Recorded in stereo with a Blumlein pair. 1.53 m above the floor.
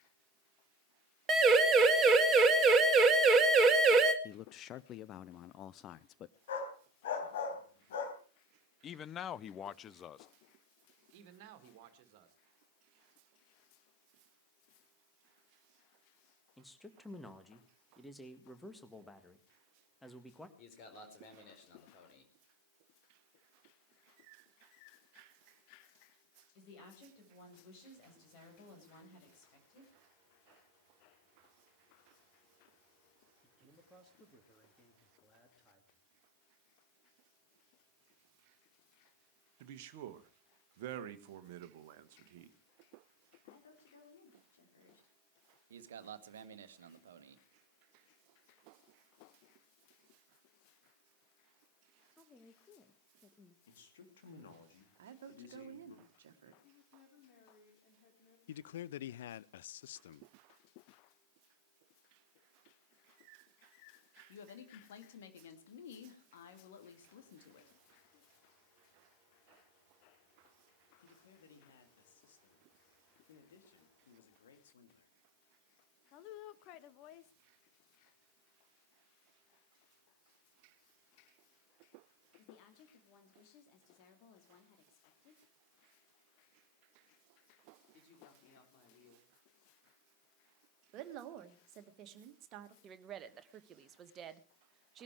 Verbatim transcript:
He looked sharply about him on all sides, but... Even now he watches us. Even now he watches us. In strict terminology, it is a reversible battery, as will be quite... He's got lots of ammunition on the pony. Is the object of one's wishes as desirable as one had expected? He came across the river and gave his glad tidings. To be sure, very formidable, answered he. I hope to go in, Shepherd. He's got lots of ammunition on the pony. How very queer. In strict terminology, I vote to go in, Shepherd. He was never married and had never... He declared that he had a system. If you have any complaint to make against me, I will at least listen to it. He declared that he had a system. In addition, he was a great swindler. Halloo, cried a voice. Is the object of one's wishes as desirable as one had expected? Did you knock me off my wheel? Good Lord, said the fisherman, startled. He regretted that Hercules was dead.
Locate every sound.
1.3 s a siren: 20° right, 2 m
4.2 s a man speaking: 35° left, 0.5 m
6.5 s a dog barking: 60° left, 3.5 m
8.8 s a man speaking: 25° left, 0.6 m
11.1 s a man speaking: 45° right, 2 m
16.6 s a man speaking: 5° left, 1.9 m
20.6 s a man speaking: 40° left, 4.5 m
26.6 s a woman speaking: 40° left, 8 m
33.4 s a man speaking: 10° left, 3 m
39.6 s a man speaking: 50° right, 1.4 m
43.4 s a woman speaking: 65° left, 5.5 m
45.7 s a man speaking: 60° right, 1.4 m
52.2 s a woman speaking: 15° left, 1.7 m
53.7 s a man speaking: 60° left, 3 m
55.0 s a woman speaking: 60° right, 1.6 m
56.6 s a woman speaking: 40° left, 4.5 m
58.5 s a man speaking: 60° left, 0.5 m
64.3 s a woman speaking: 55° left, 2.5 m
71.0 s a man speaking: 60° left, 2.5 m
76.1 s a woman speaking: 40° left, 1.3 m
82.4 s a woman speaking: 45° left, 3 m
87.9 s a man speaking: 40° left, 5 m
90.9 s a woman speaking: 40° right, 2 m
92.8 s a woman speaking: 30° right, 1.3 m